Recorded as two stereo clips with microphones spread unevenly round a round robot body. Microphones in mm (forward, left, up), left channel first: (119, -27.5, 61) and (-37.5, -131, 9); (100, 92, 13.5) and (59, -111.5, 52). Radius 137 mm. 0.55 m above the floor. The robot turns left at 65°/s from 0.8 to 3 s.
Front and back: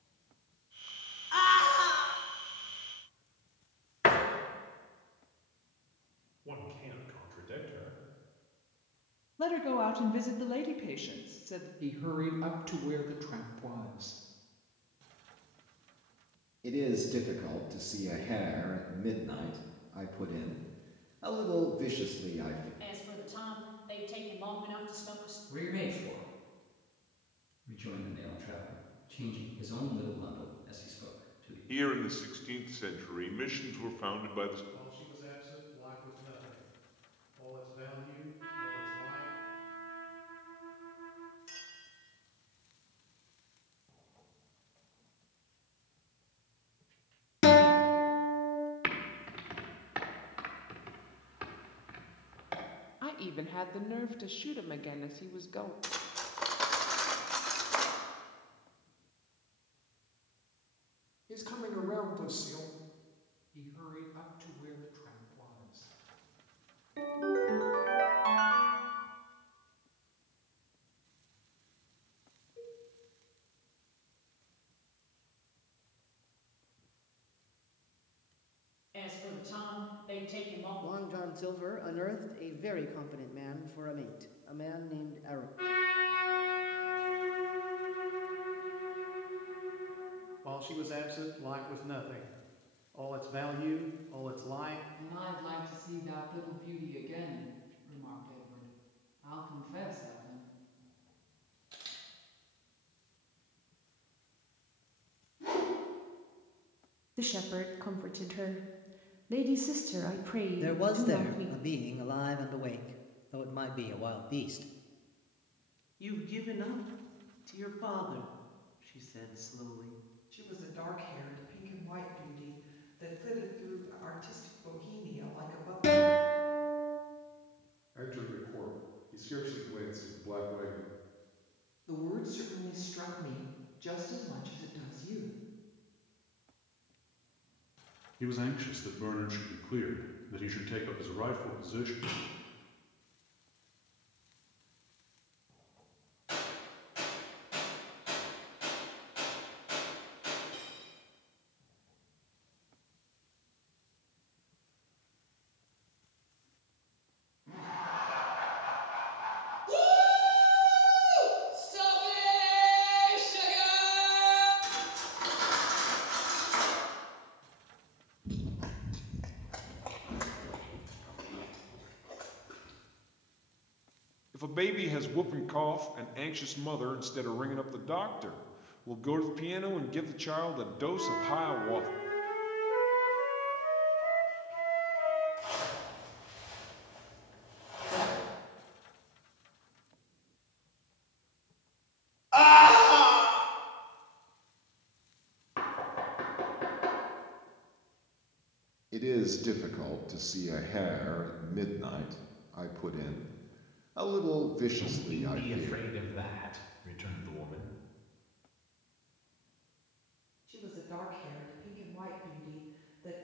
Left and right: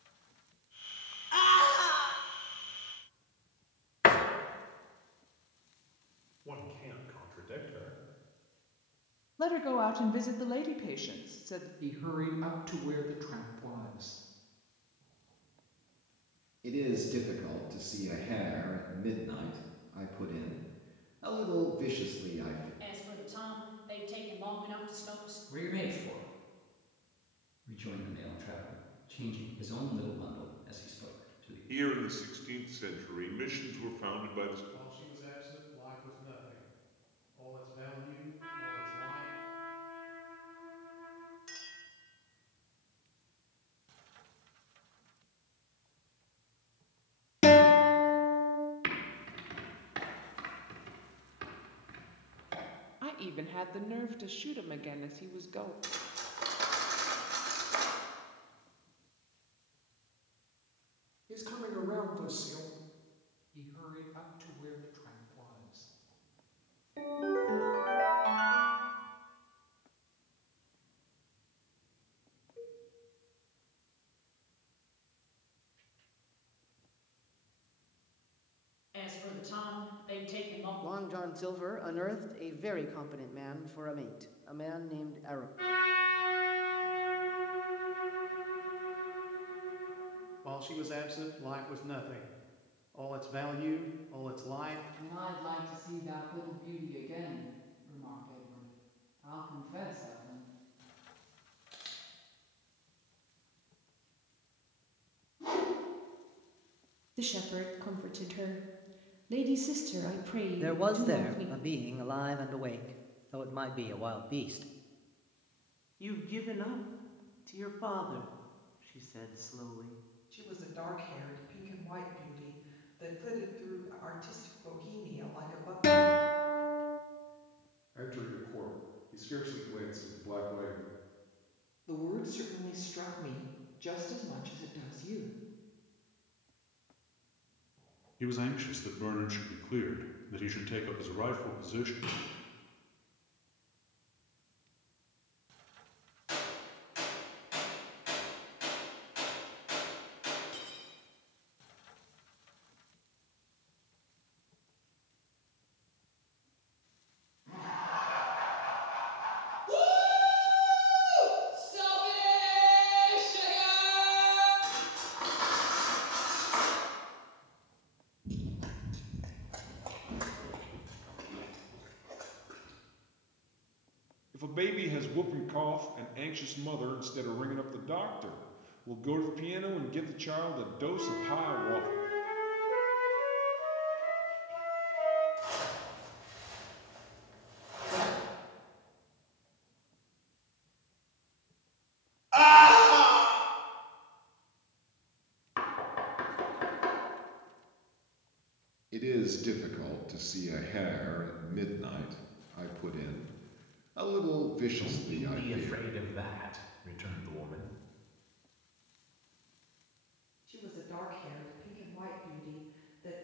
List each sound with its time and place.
1.3 s a scream: 45° left, 1.2 m; by 2.2 s 15° right, 1.2 m
4.0 s a door slam: 90° left, 0.6 m
6.5 s a man speaking: 170° left, 1.5 m
9.4 s a woman speaking: 90° left, 0.7 m
11.8 s a woman speaking: 130° right, 0.9 m
16.6 s a man speaking: 125° right, 1.1 m
22.8 s a woman speaking: 30° right, 2.5 m
25.5 s a man speaking: 55° left, 3 m
31.7 s a man speaking: 60° right, 1.2 m
34.7 s a man speaking: 35° left, 3.5 m
38.4 s a trumpet: 175° left, 0.6 m
41.5 s a clink: 10° right, 3.5 m
47.4 s a guitar: 50° left, 0.9 m
48.8 s typing on a keyboard: 70° right, 1.4 m
53.0 s a woman speaking: 40° right, 0.7 m
55.8 s cutlery clinking: 60° right, 1.2 m
61.3 s a woman speaking: 35° right, 2.5 m
63.5 s a woman speaking: 25° left, 3 m
67.0 s a ringtone: 165° right, 1.2 m
72.6 s a cowbell: 5° right, 2.5 m
78.9 s a woman speaking: 95° left, 2.5 m
80.8 s a man speaking: 15° left, 0.6 m
85.6 s a trumpet: 45° left, 4 m
90.4 s a man speaking: 160° left, 0.8 m
95.0 s a woman speaking: straight behind, 2.5 m
101.7 s a camera shutter: 165° left, 1.2 m
105.4 s a whoosh: 10° left, 4 m
107.2 s a woman speaking: 140° right, 0.8 m
110.6 s a man speaking: 10° right, 0.8 m
116.0 s a woman speaking: 15° left, 1.2 m
120.3 s a woman speaking: 15° left, 2.5 m
125.8 s a guitar: 95° left, 0.7 m
128.0 s a man speaking: 125° left, 1.5 m
131.9 s a woman speaking: 45° left, 1.1 m
138.2 s a man speaking: 105° left, 0.9 m
142.0 s writing: 45° left, 4.5 m
146.3 s a gunshot: 105° left, 3.5 m
150.5 s cutlery clinking: 100° left, 2.0 m
157.5 s laughter: 80° left, 3 m
159.7 s a shout: 165° right, 2 m
164.6 s cutlery clinking: 170° left, 2.5 m
168.2 s running footsteps: 75° right, 0.8 m; by 172.8 s 30° right, 3 m
174.3 s a man speaking: 95° right, 0.7 m
180.9 s a flute: 30° left, 3 m
185.4 s a zipper: 20° right, 3.5 m
192.3 s a scream: 40° right, 3 m
195.6 s knocking: 100° left, 1.9 m
198.9 s a man speaking: 120° right, 0.9 m
204.8 s a man speaking: 20° right, 2 m
210.5 s a woman speaking: 120° left, 1.5 m